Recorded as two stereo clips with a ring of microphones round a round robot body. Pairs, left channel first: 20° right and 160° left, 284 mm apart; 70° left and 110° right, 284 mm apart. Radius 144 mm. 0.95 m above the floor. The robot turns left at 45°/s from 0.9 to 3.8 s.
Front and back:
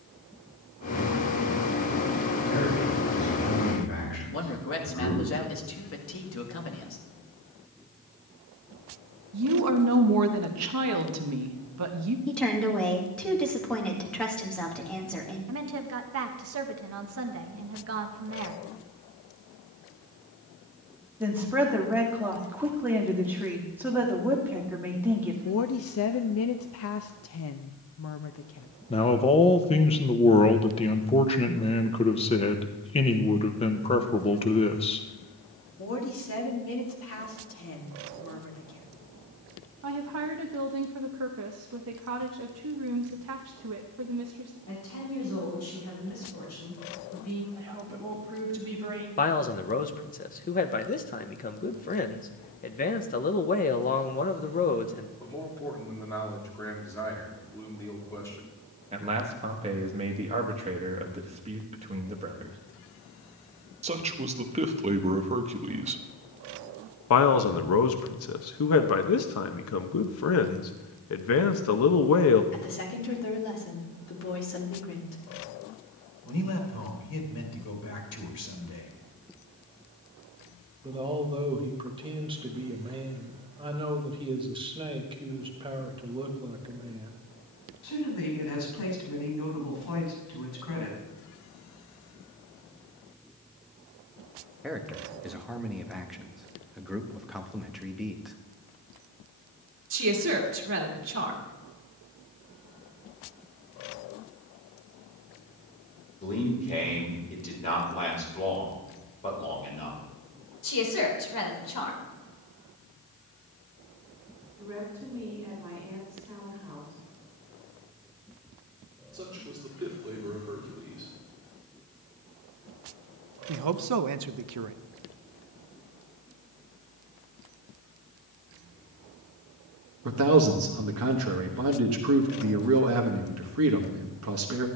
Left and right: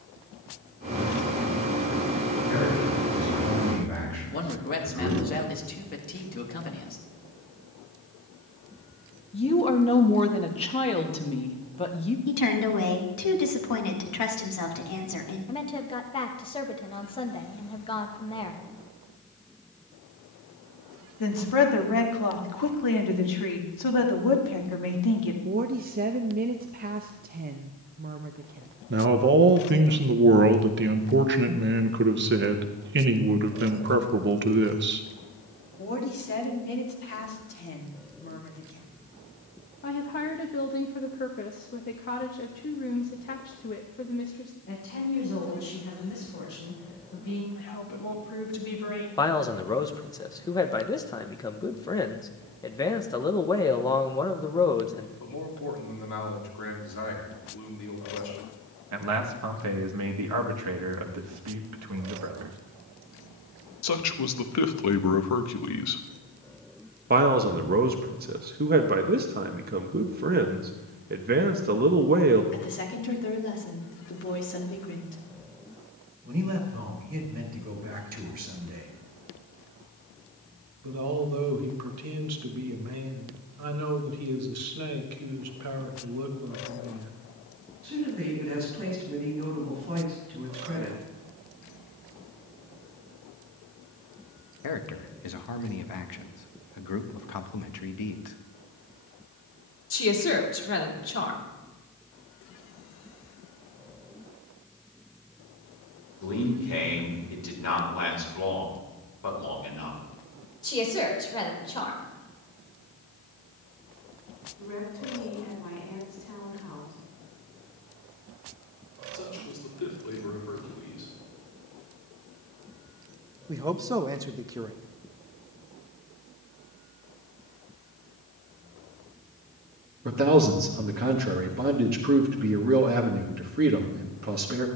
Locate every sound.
2.5 s a man speaking: 45° left, 5.5 m; by 5.3 s 15° right, 5.5 m
4.3 s a man speaking: 15° left, 2.0 m
9.3 s a woman speaking: 135° left, 1.2 m
12.3 s a woman speaking: 65° left, 1.9 m
15.5 s a woman speaking: 135° left, 1.3 m
21.2 s a woman speaking: 75° left, 1.7 m
25.4 s a woman speaking: 55° right, 0.5 m
28.9 s a man speaking: 85° right, 0.9 m
35.8 s a woman speaking: 15° left, 2 m
39.8 s a woman speaking: 125° left, 0.9 m
44.7 s a woman speaking: 15° left, 4 m
47.5 s a woman speaking: 80° left, 2 m
49.2 s a man speaking: straight ahead, 0.8 m
55.2 s a man speaking: 55° left, 3 m
58.9 s a man speaking: 135° right, 1.0 m
63.8 s a man speaking: 90° left, 1.0 m
67.1 s a man speaking: 55° right, 0.7 m
72.5 s a woman speaking: 20° left, 2.5 m
76.2 s a man speaking: 55° right, 3 m
80.8 s a man speaking: 130° right, 1.5 m
87.8 s a man speaking: 45° right, 6 m
94.6 s a man speaking: 70° left, 1.1 m
99.9 s a woman speaking: 115° left, 1.9 m
106.2 s a man speaking: 45° left, 4 m
110.6 s a woman speaking: 10° right, 3.5 m
114.6 s a woman speaking: 75° left, 5 m
119.1 s a man speaking: 85° left, 3 m
123.5 s a man speaking: 170° left, 0.6 m
130.1 s a man speaking: 170° right, 1.1 m